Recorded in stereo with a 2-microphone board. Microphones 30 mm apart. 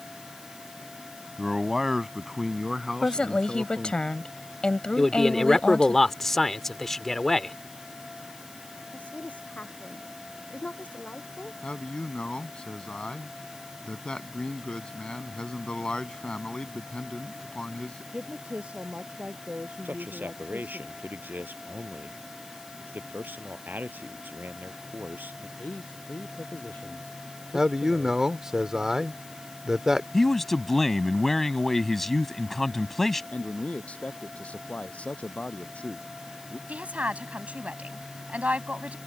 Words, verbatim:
There are wires between your house Presently and the he returned, and threw It would be an irreparable onto... loss to science if they should get away. What has happened? Is not this delightful? How do you know, says I, that that green goods man hasn't a large family dependent upon his... Hypnotists are much like those who Such a separation could exist only if the personal attitudes ran their course in these three propositions. How do you know, says I, that that... He was to blame in wearing away his youth in contemplation. And when we expected to supply such a body of truth... He has had her country wedding, and I've got rid of...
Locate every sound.
1.4 s a man speaking: 10° right (ahead or behind)
3.0 s a woman speaking: 30° left (ahead or behind)
5.0 s a man speaking: 10° left (ahead or behind)
8.9 s a woman speaking: 45° left (ahead or behind)
11.6 s a man speaking: 30° left (ahead or behind)
18.1 s a woman speaking: 40° right (ahead or behind)
19.9 s a man speaking: 75° right (ahead or behind)
25.6 s a man speaking: 65° left (ahead or behind)
27.5 s a man speaking: 20° right (ahead or behind)
30.1 s a man speaking: 10° left (ahead or behind)
33.3 s a man speaking: 40° left (ahead or behind)
36.7 s a woman speaking: 50° right (ahead or behind)